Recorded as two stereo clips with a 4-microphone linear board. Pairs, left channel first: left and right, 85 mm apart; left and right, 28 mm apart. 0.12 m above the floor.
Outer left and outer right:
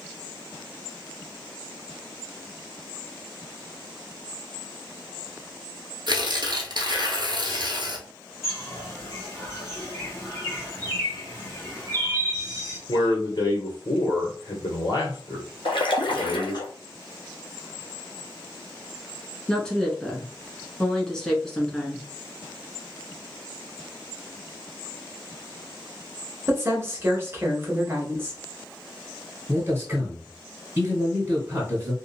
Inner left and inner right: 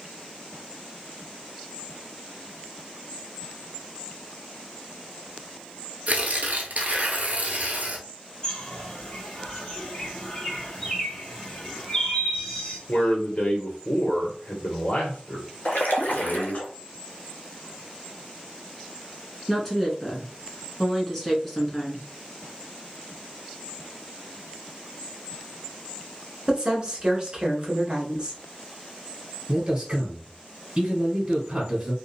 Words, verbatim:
Where the day before had been laughter. Not to live though, only to stay for some time. But Zeb scarce cared for their guidance. Let us come. Even a little part of the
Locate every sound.
6.1 s tearing paper: 60° right (ahead or behind), 1.0 m
8.4 s a bird: 30° left (ahead or behind), 1.4 m
12.9 s a man speaking: 55° left (ahead or behind), 1.7 m
15.7 s a splash: 80° left, 1.1 m
19.5 s a woman speaking: 10° left (ahead or behind), 1.1 m
26.5 s a woman speaking: 30° right (ahead or behind), 1.4 m
29.5 s a man speaking: 25° right (ahead or behind), 1.3 m